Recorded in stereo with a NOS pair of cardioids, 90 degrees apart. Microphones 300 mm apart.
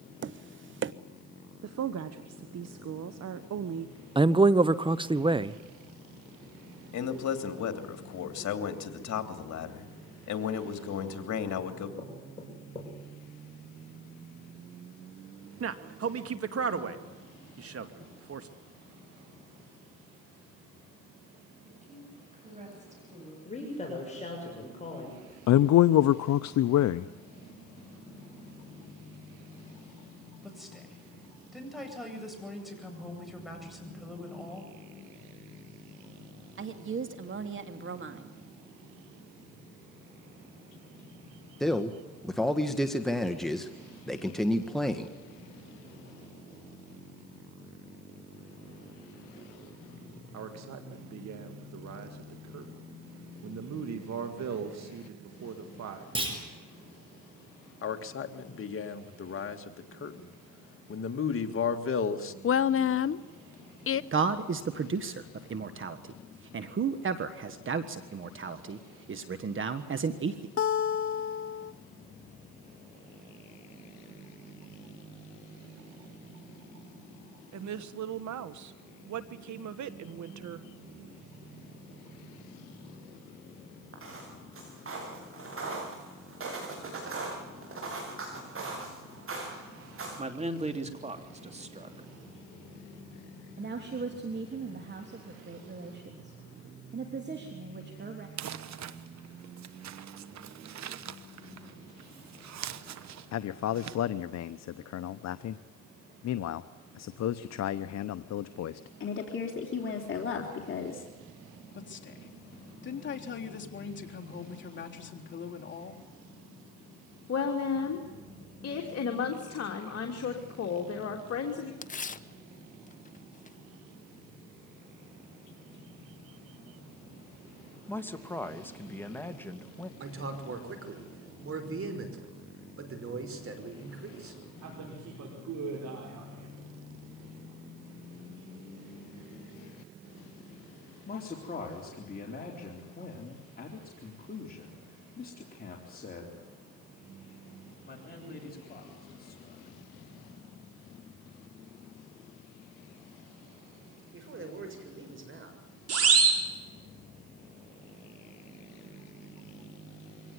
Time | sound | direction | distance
0.2 | tapping | 40° right | 0.7 m
1.6 | a woman speaking | 60° right | 1.4 m
4.2 | a man speaking | 15° right | 1.1 m
6.9 | a man speaking | 65° left | 3 m
12.0 | knocking | 20° left | 7 m
15.6 | a man speaking | 50° right | 2.5 m
21.6 | a woman speaking | 25° right | 8.5 m
23.4 | a woman speaking | 25° left | 7 m
25.5 | a man speaking | 65° left | 0.7 m
30.4 | a woman speaking | straight ahead | 8.5 m
36.6 | a woman speaking | 40° right | 2.5 m
41.6 | a man speaking | straight ahead | 1.6 m
50.3 | a man speaking | 60° right | 2.5 m
56.1 | a clunk | 15° right | 7 m
57.8 | a man speaking | 45° left | 2.5 m
62.4 | a woman speaking | 45° left | 1.0 m
64.1 | a man speaking | 40° right | 1.5 m
70.6 | a guitar | 45° left | 1.2 m
77.5 | a woman speaking | 70° right | 1.7 m
83.9 | footsteps | 45° right | 9 m
90.2 | a man speaking | 20° right | 3 m
93.6 | a woman speaking | 35° right | 3.5 m
98.4 | crumpling | 65° right | 1.3 m
103.3 | a man speaking | 60° left | 0.9 m
109.0 | a woman speaking | 45° left | 3.5 m
111.7 | a woman speaking | 40° left | 3.5 m
117.3 | a woman speaking | 55° left | 3 m
121.8 | tearing paper | 25° left | 1.1 m
127.9 | a man speaking | 5° left | 2.5 m
130.0 | a man speaking | 45° right | 5.5 m
134.6 | a man speaking | 65° right | 5 m
141.1 | a man speaking | 30° left | 4 m
147.8 | a man speaking | 30° left | 9.5 m
154.1 | a man speaking | 40° right | 7 m
155.9 | a siren | 50° right | 4.5 m